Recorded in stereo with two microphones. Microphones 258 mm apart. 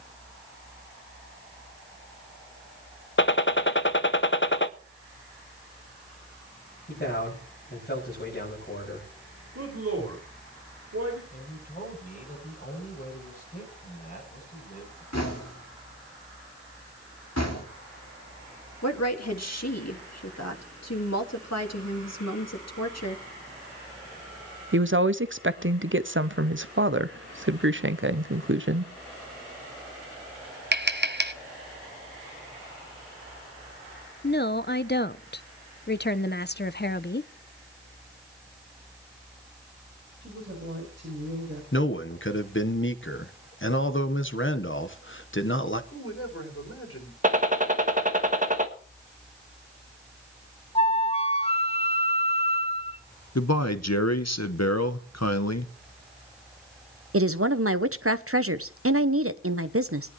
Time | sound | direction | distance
3.2 | a gunshot | 50° left (ahead or behind) | 0.7 m
6.9 | a man speaking | 40° left (ahead or behind) | 6.5 m
9.6 | a man speaking | 65° right (ahead or behind) | 5 m
11.3 | a man speaking | 30° left (ahead or behind) | 7.5 m
15.1 | knocking | 80° left | 2 m
18.8 | a woman speaking | 80° left | 1.9 m
24.7 | a woman speaking | 50° right (ahead or behind) | 0.6 m
30.7 | tapping | 40° right (ahead or behind) | 0.9 m
34.2 | a woman speaking | 40° left (ahead or behind) | 0.5 m
40.2 | a woman speaking | 45° right (ahead or behind) | 6 m
41.7 | a man speaking | 50° left (ahead or behind) | 1.1 m
45.9 | a man speaking | 60° left (ahead or behind) | 5 m
47.2 | a gunshot | 30° right (ahead or behind) | 1.2 m
50.8 | a flute | 25° left (ahead or behind) | 0.6 m
53.4 | a man speaking | 80° left | 0.8 m
57.1 | a woman speaking | 60° right (ahead or behind) | 0.8 m